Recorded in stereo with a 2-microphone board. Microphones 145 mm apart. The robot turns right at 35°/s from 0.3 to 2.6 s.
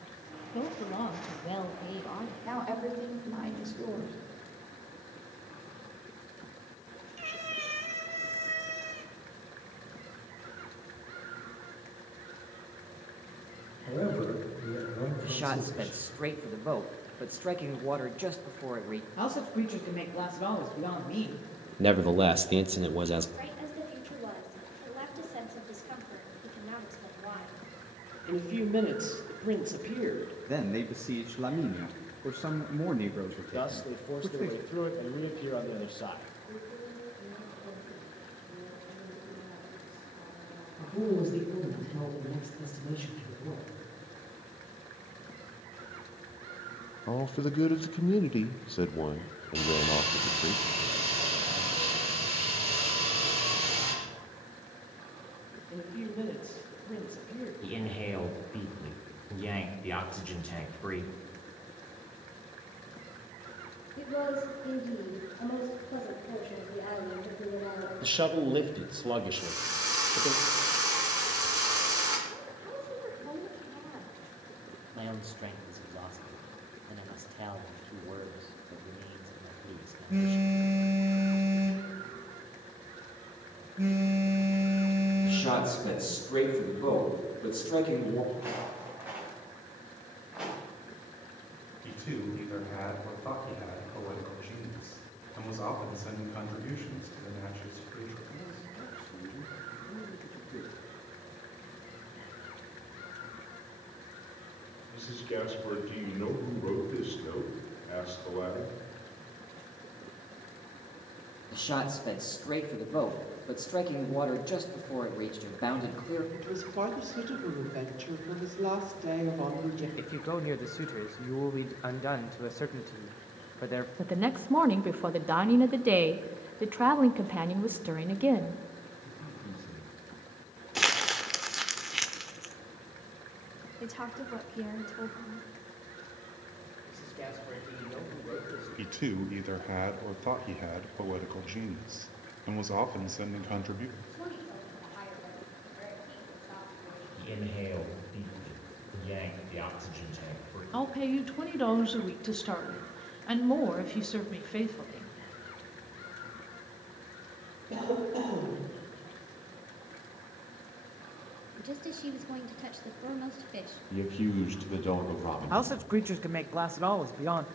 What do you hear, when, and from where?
0.5 s a woman speaking: 100° left, 1.3 m; by 2.3 s 160° left, 1.3 m
2.4 s a woman speaking: 5° left (ahead or behind), 2.5 m; by 4.2 s centre (ahead or behind), 2.5 m
7.2 s a cat meowing: 50° right (ahead or behind), 2.5 m
13.9 s a man speaking: 40° left (ahead or behind), 5 m
15.2 s a man speaking: 10° right (ahead or behind), 0.8 m
19.2 s a man speaking: 65° left (ahead or behind), 1.3 m
21.8 s a man speaking: 40° right (ahead or behind), 0.7 m
23.4 s a woman speaking: 50° right (ahead or behind), 2 m
28.3 s a woman speaking: 60° right (ahead or behind), 1.6 m
30.5 s a man speaking: 20° right (ahead or behind), 0.7 m
33.5 s a man speaking: 35° left (ahead or behind), 1.0 m
36.5 s a woman speaking: 10° right (ahead or behind), 4.5 m
40.8 s a man speaking: 10° left (ahead or behind), 7 m
47.1 s a man speaking: 40° left (ahead or behind), 0.5 m
49.5 s sawing: 45° right (ahead or behind), 3.5 m
55.7 s a woman speaking: 10° left (ahead or behind), 1.8 m
57.6 s a man speaking: 10° left (ahead or behind), 1.8 m
64.0 s a woman speaking: 65° left (ahead or behind), 2 m
68.0 s a man speaking: 35° right (ahead or behind), 1.2 m
69.3 s a drill: 25° right (ahead or behind), 4 m
72.3 s a woman speaking: 15° right (ahead or behind), 2.5 m
74.9 s a man speaking: 40° right (ahead or behind), 1.5 m
80.1 s a phone buzzing: 20° right (ahead or behind), 3.5 m
85.2 s a man speaking: 40° left (ahead or behind), 7.5 m
88.3 s footsteps: 20° right (ahead or behind), 6.5 m; by 90.6 s 5° right (ahead or behind), 7.5 m
91.8 s a man speaking: 15° left (ahead or behind), 4.5 m
98.3 s a man speaking: 60° left (ahead or behind), 5.5 m
104.9 s a man speaking: 45° left (ahead or behind), 4 m
111.5 s a man speaking: 30° left (ahead or behind), 1.3 m
116.3 s a woman speaking: 55° right (ahead or behind), 2 m
120.0 s a man speaking: 20° left (ahead or behind), 0.6 m
124.0 s a woman speaking: 15° right (ahead or behind), 0.8 m
129.0 s a man speaking: 85° left, 7 m
130.8 s crumpling: centre (ahead or behind), 0.8 m
133.8 s a woman speaking: centre (ahead or behind), 1.1 m
136.9 s a man speaking: centre (ahead or behind), 2.5 m
138.8 s a man speaking: 65° right (ahead or behind), 0.8 m
144.0 s a woman speaking: 10° left (ahead or behind), 3 m
147.2 s a man speaking: 50° left (ahead or behind), 4 m
150.7 s a woman speaking: 5° left (ahead or behind), 1.3 m
157.7 s a cough: 60° right (ahead or behind), 3 m
161.6 s a woman speaking: 70° right (ahead or behind), 1.2 m
163.9 s a man speaking: 45° left (ahead or behind), 1.6 m
165.5 s a man speaking: 15° right (ahead or behind), 0.5 m